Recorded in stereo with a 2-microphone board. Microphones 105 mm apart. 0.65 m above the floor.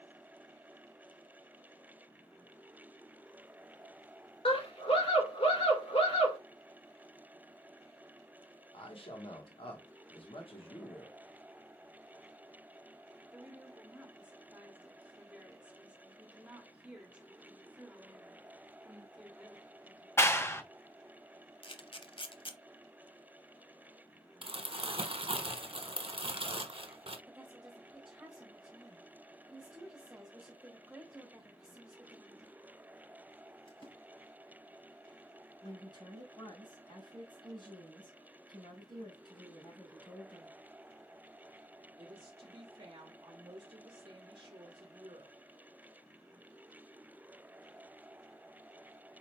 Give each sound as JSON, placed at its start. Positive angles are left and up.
{"t": 4.5, "sound": "a scream", "side_deg": 70, "distance_m": 3.0}
{"t": 8.7, "sound": "a man speaking", "side_deg": 60, "distance_m": 1.1}
{"t": 13.3, "sound": "a woman speaking", "side_deg": -10, "distance_m": 1.6}
{"t": 20.2, "sound": "a clap", "side_deg": 25, "distance_m": 0.6}
{"t": 21.6, "sound": "a camera shutter", "side_deg": 60, "distance_m": 0.7}
{"t": 24.4, "sound": "crumpling", "side_deg": -60, "distance_m": 0.9}
{"t": 27.3, "sound": "a woman speaking", "side_deg": -10, "distance_m": 1.9}
{"t": 33.7, "sound": "a splash", "side_deg": 60, "distance_m": 4.0}
{"t": 35.6, "sound": "a woman speaking", "side_deg": 50, "distance_m": 4.0}
{"t": 42.0, "sound": "a woman speaking", "side_deg": -45, "distance_m": 1.0}